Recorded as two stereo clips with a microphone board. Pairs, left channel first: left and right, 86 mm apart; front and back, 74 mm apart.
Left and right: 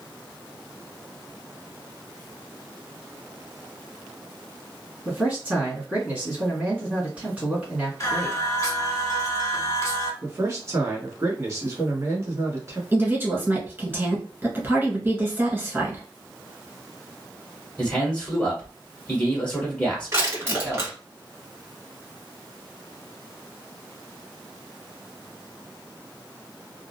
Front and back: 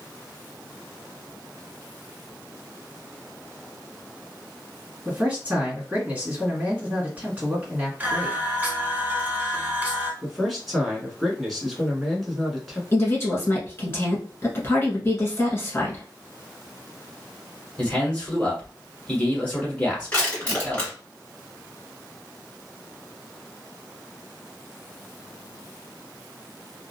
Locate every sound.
5.0 s a man speaking: 135° right, 1.8 m
8.0 s singing: 125° left, 0.9 m
10.2 s a man speaking: 90° right, 1.2 m
12.9 s a woman speaking: 40° right, 1.5 m
17.8 s a man speaking: 40° left, 1.4 m
20.1 s crushing: 55° right, 1.8 m